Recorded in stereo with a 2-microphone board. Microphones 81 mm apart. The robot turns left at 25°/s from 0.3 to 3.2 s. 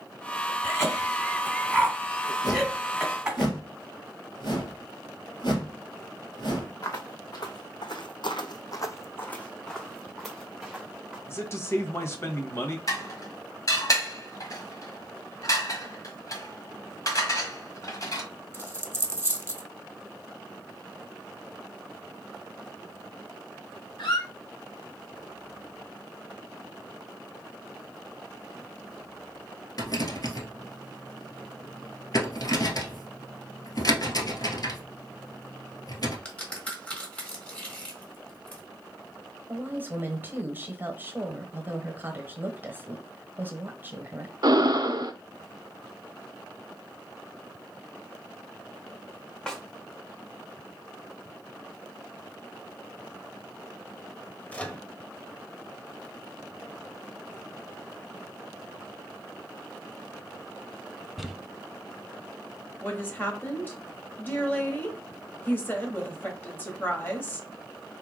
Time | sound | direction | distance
0.6 | a cough | 30° left (ahead or behind) | 1.7 m
2.4 | a whoosh | 45° left (ahead or behind) | 2.0 m
6.8 | footsteps | 45° left (ahead or behind) | 1.4 m
11.3 | a man speaking | 35° left (ahead or behind) | 1.1 m
12.9 | dishes clattering | 45° left (ahead or behind) | 1.3 m
18.5 | a dropped coin | 30° right (ahead or behind) | 1.2 m
24.0 | a squeak | 70° left (ahead or behind) | 2.5 m
29.8 | a rattle | 50° left (ahead or behind) | 1.1 m
36.2 | a crack | 15° left (ahead or behind) | 1.8 m
39.5 | a woman speaking | 25° right (ahead or behind) | 1.2 m
44.4 | breathing | 55° right (ahead or behind) | 0.6 m
49.5 | a snare drum | 10° left (ahead or behind) | 1.4 m
54.5 | a microwave | 15° left (ahead or behind) | 0.8 m
61.2 | crumpling | 5° right (ahead or behind) | 0.5 m
62.8 | a woman speaking | 25° left (ahead or behind) | 1.3 m